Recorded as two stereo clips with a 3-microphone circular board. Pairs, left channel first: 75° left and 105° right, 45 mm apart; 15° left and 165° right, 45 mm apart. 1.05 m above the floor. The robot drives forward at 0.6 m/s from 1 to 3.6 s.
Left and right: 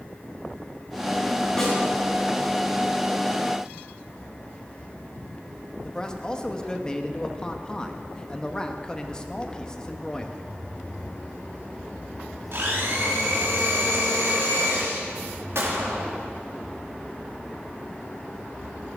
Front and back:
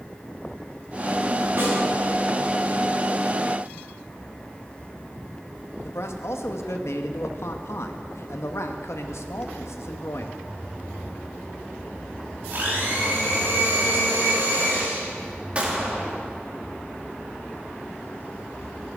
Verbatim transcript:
The breast also was good made into a pot pie, and the rack cut into small pieces and broiled.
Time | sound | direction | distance
1.6 | a snare drum | 155° left | 5 m
5.8 | a man speaking | 5° left | 1.0 m
12.5 | a blender | 125° right | 2.5 m
15.6 | a gunshot | 105° right | 2.5 m